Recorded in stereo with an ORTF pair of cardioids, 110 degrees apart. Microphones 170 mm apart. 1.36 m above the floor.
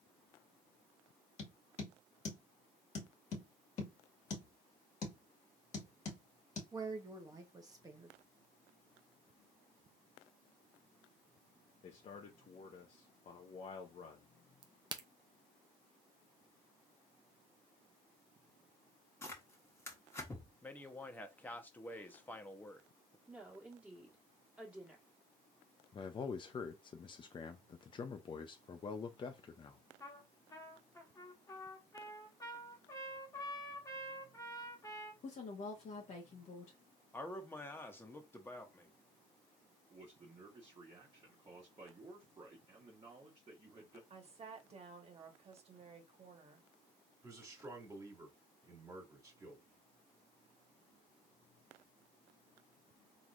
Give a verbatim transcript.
Where your life was spared. They started toward us on a wild run. Many a one hath cast away his final word. No, indeed. A dinner. I have always heard, said Missus Graham, that the drummer boys are well looked after now. Who's on the wildflower baking board? I rubbed my eyes and looked about me. Was the nervous reaction caused by your fright and the knowledge that you had done? I sat down in our customary corner. Who's a strong believer in Margaret's guilt?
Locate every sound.
1.4 s tapping: 45° left, 1.7 m
6.7 s a woman speaking: 20° right, 1.0 m
11.8 s a man speaking: 45° left, 0.9 m
14.6 s a crack: 25° right, 0.6 m
19.2 s tearing paper: 15° left, 1.4 m
20.6 s a man speaking: 10° left, 0.9 m
23.3 s a woman speaking: 5° right, 1.7 m
25.9 s a man speaking: 30° left, 0.5 m
30.0 s a trumpet: 20° left, 1.5 m
35.2 s a woman speaking: 45° left, 1.2 m
37.1 s a man speaking: 15° left, 1.3 m
39.9 s a man speaking: 25° right, 1.4 m
44.1 s a woman speaking: 35° right, 1.5 m
47.2 s a man speaking: 20° right, 2 m